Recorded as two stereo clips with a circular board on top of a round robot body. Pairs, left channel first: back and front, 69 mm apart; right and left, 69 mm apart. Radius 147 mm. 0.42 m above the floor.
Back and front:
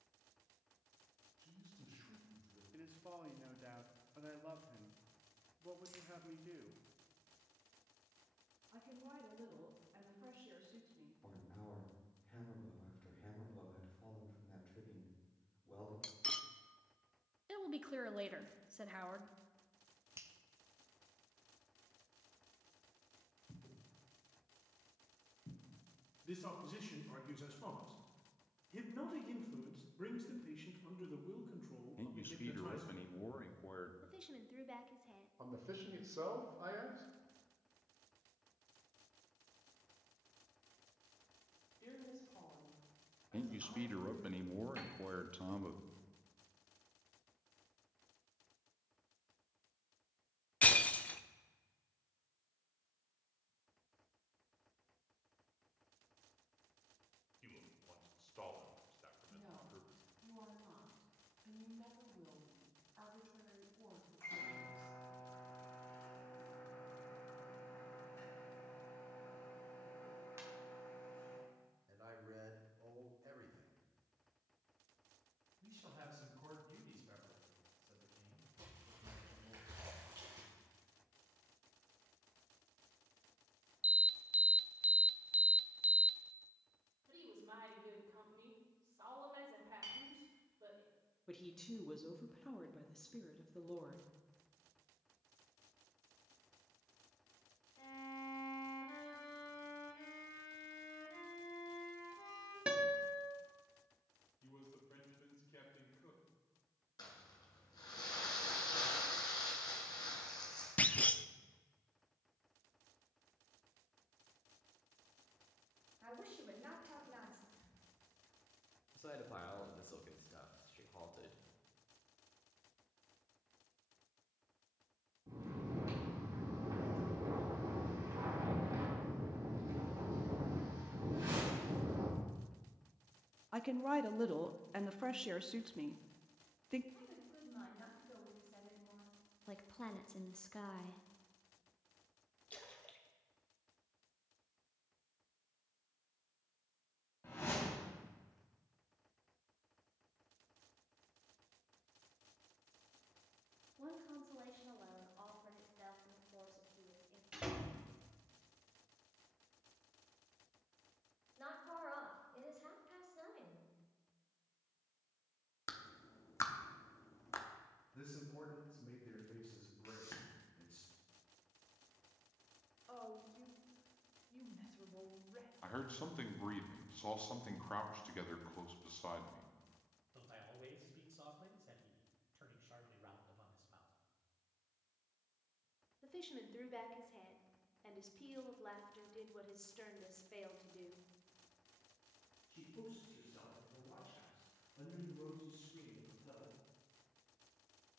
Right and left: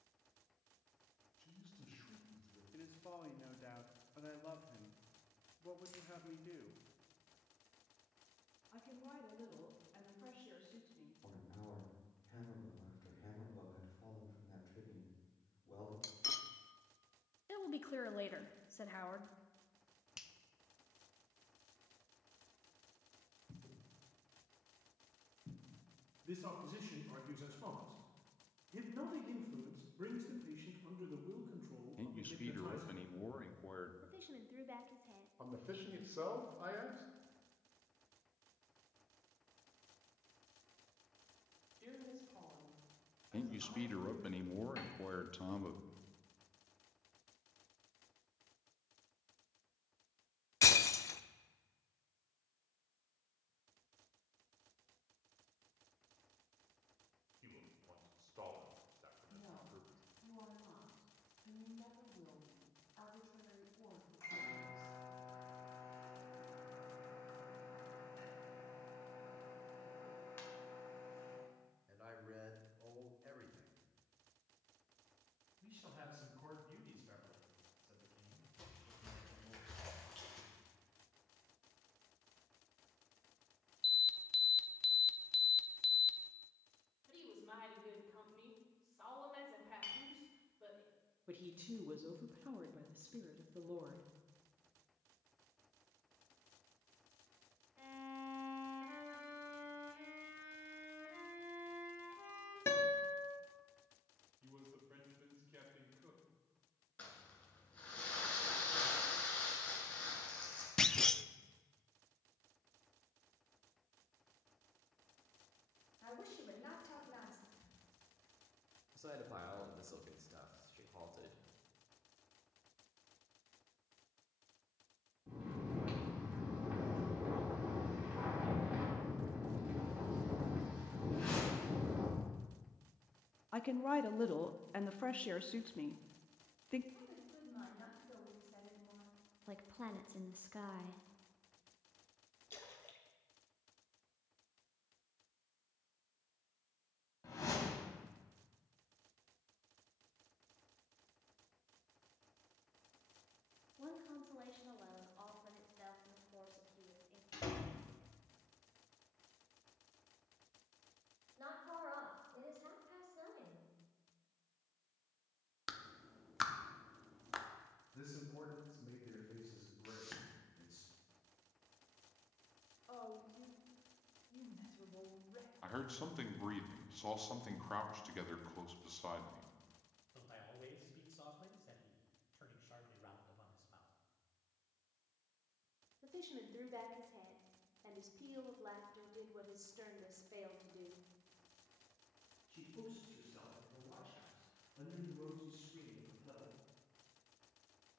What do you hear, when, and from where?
1.4 s a man speaking: 10° right, 2.5 m
2.7 s a man speaking: 50° right, 1.0 m
5.8 s a dropped coin: 15° left, 1.1 m
8.7 s a woman speaking: 25° right, 4.5 m
11.2 s a man speaking: 110° right, 4 m
16.0 s cutlery clinking: 110° right, 0.7 m
17.5 s a woman speaking: 70° right, 0.8 m
20.2 s a finger snap: 15° left, 0.9 m
23.5 s footsteps: 140° left, 4 m; by 25.6 s 150° left, 6 m
26.2 s a man speaking: 100° left, 1.7 m
32.0 s a man speaking: 140° right, 1.0 m
34.0 s a woman speaking: 70° left, 1.0 m
35.4 s a man speaking: 35° left, 1.9 m
41.8 s a woman speaking: 155° left, 3.5 m
43.3 s a man speaking: 30° right, 0.9 m
44.8 s a piano: 55° right, 1.4 m
50.6 s breaking glass: 115° right, 0.5 m
57.4 s a man speaking: 95° left, 1.8 m
59.3 s a woman speaking: 70° right, 3.5 m
64.2 s a microwave: 130° right, 4.5 m
70.4 s a ringtone: 45° right, 2.0 m
71.9 s a man speaking: 20° left, 2.0 m
75.6 s a man speaking: 25° left, 3.5 m
78.6 s a crack: 10° right, 4.5 m
83.8 s an alarm: 10° left, 0.9 m
87.1 s a woman speaking: 5° left, 6 m
89.8 s a clink: 25° right, 1.9 m
91.3 s a woman speaking: 105° left, 1.1 m
97.8 s a violin: 150° left, 1.5 m
102.7 s a guitar: 65° right, 1.3 m
104.4 s a man speaking: 150° left, 3 m
107.0 s crumpling: 155° right, 2.5 m
110.8 s a clunk: 155° right, 0.5 m
116.0 s a woman speaking: 65° right, 3.5 m
117.5 s a squeak: 130° right, 2.5 m
119.0 s a man speaking: 120° left, 1.4 m
125.3 s snoring: 20° left, 4 m
131.1 s a whoosh: 15° right, 3.5 m
133.5 s a woman speaking: 65° right, 0.7 m
136.9 s a woman speaking: 120° right, 3.5 m
139.5 s a woman speaking: 115° left, 0.8 m
142.5 s a splash: 120° right, 1.6 m
147.2 s a whoosh: 125° right, 1.8 m
153.8 s a woman speaking: 20° left, 1.7 m
157.3 s a door slam: 75° right, 2.5 m
161.4 s a woman speaking: 80° left, 3 m
165.7 s a clap: 175° left, 1.1 m
167.9 s a man speaking: 125° right, 3 m
169.8 s a whoosh: 175° right, 1.8 m
172.9 s a woman speaking: 90° right, 2.0 m
175.6 s a man speaking: 170° left, 1.4 m
180.1 s a man speaking: 45° right, 2.5 m
186.0 s a woman speaking: 100° left, 1.5 m
192.5 s a man speaking: 155° right, 5 m